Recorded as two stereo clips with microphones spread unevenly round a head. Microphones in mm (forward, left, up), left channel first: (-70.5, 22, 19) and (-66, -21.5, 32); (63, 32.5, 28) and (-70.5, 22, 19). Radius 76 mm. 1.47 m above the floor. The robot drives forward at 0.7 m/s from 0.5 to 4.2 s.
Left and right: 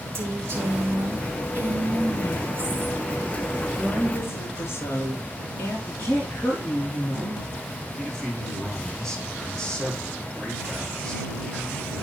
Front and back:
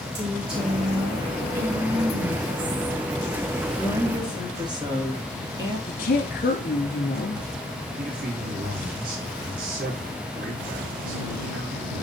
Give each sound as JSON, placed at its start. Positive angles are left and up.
{"t": 0.1, "sound": "a woman speaking", "azimuth_deg": -100, "distance_m": 2.5}
{"t": 3.8, "sound": "a woman speaking", "azimuth_deg": 120, "distance_m": 2.5}
{"t": 5.9, "sound": "a woman speaking", "azimuth_deg": 30, "distance_m": 3.5}
{"t": 8.0, "sound": "a man speaking", "azimuth_deg": 175, "distance_m": 4.0}